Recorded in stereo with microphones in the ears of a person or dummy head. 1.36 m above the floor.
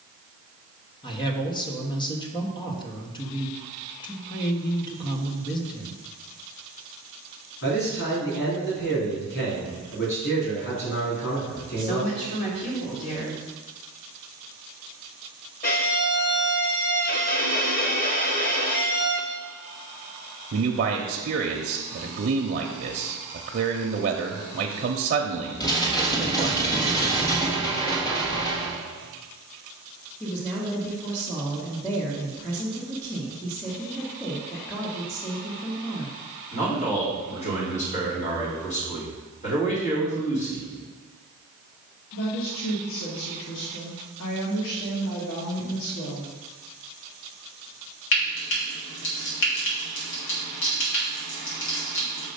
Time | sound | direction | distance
1.0 | a man speaking | 20° left (ahead or behind) | 1.2 m
7.6 | a man speaking | 75° left (ahead or behind) | 3 m
11.8 | a woman speaking | 30° left (ahead or behind) | 3.5 m
15.6 | a violin | 40° left (ahead or behind) | 0.6 m
20.5 | a man speaking | 50° right (ahead or behind) | 0.7 m
25.6 | dishes clattering | 15° left (ahead or behind) | 1.2 m
30.2 | a woman speaking | 10° left (ahead or behind) | 1.3 m
36.5 | a man speaking | 35° left (ahead or behind) | 2.5 m
42.1 | a woman speaking | 70° left (ahead or behind) | 1.5 m
48.1 | frying | 60° left (ahead or behind) | 3 m